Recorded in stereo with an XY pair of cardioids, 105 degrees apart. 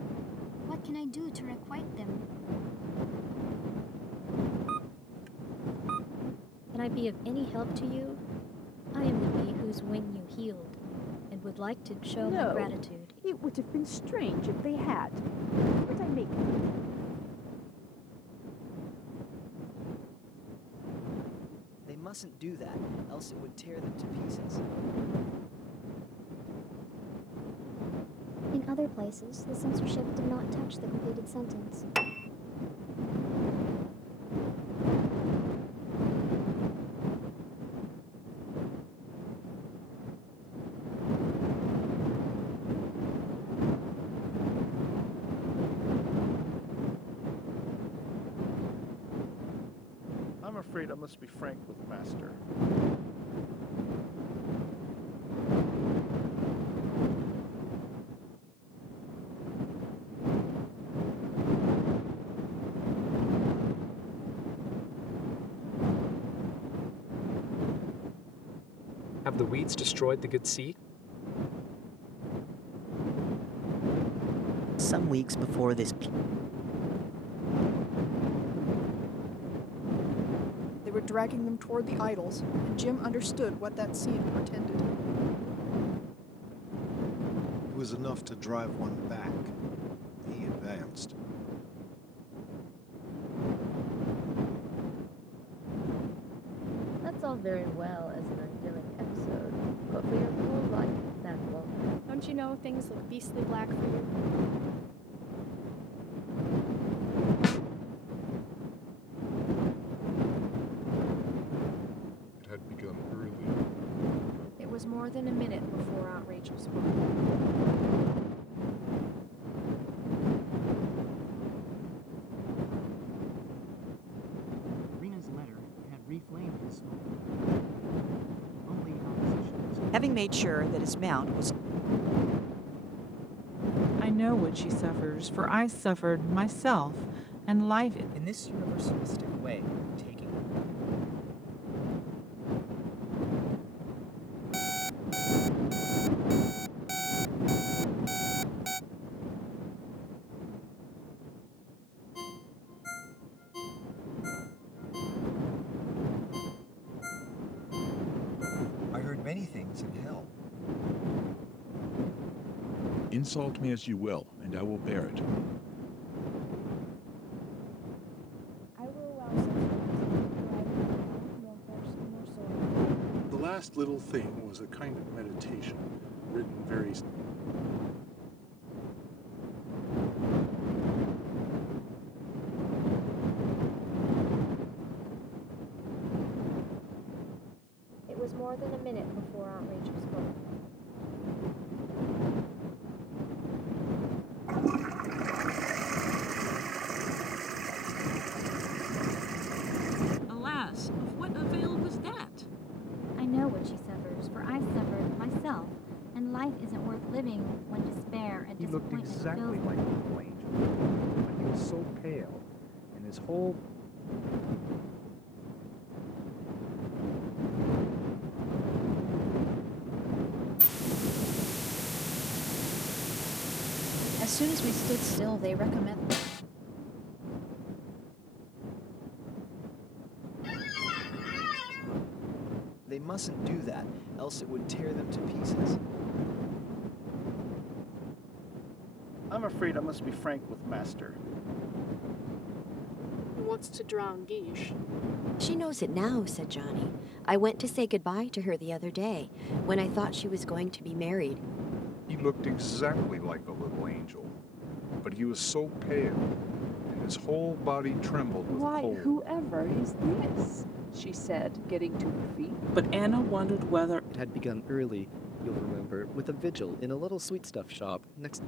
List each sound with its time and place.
0.7 s a woman speaking: 15° left
4.7 s a camera shutter: 50° right
6.7 s a woman speaking: 30° left
12.2 s a woman speaking: 65° left
21.9 s a man speaking: 50° left
28.5 s a woman speaking: 15° right
31.9 s a piano: 5° right
50.4 s a man speaking: 20° left
69.2 s a man speaking: 65° left
74.8 s a man speaking: 55° right
80.8 s a woman speaking: 35° left
87.7 s a man speaking: 10° left
97.0 s a woman speaking: 40° right
102.1 s a woman speaking: 70° right
107.4 s a snare drum: 40° left
112.4 s a man speaking: 25° left
114.6 s a woman speaking: 55° right
125.0 s a man speaking: 65° right
129.9 s a man speaking: 45° right
134.0 s a woman speaking: 10° right
138.1 s a man speaking: 50° right
144.5 s an alarm clock: 10° right
152.2 s a ringtone: 30° left
158.9 s a man speaking: straight ahead
163.1 s a man speaking: 35° left
168.8 s a woman speaking: 60° right
173.3 s a man speaking: 55° right
188.1 s a woman speaking: 40° right
194.5 s a toilet flushing: 45° right
200.3 s a woman speaking: 20° left
203.2 s a woman speaking: 45° left
208.6 s a man speaking: 25° left
220.6 s a hiss: 5° left
224.2 s a woman speaking: 25° right
226.1 s a snare drum: 55° left
230.4 s a squeak: 65° left
232.9 s a man speaking: 40° left
239.3 s a man speaking: 5° right
243.4 s a woman speaking: 50° left
245.4 s a woman speaking: 10° left
252.1 s a man speaking: 40° left
258.5 s a woman speaking: 20° right
262.8 s a woman speaking: 15° right
264.1 s a man speaking: 10° left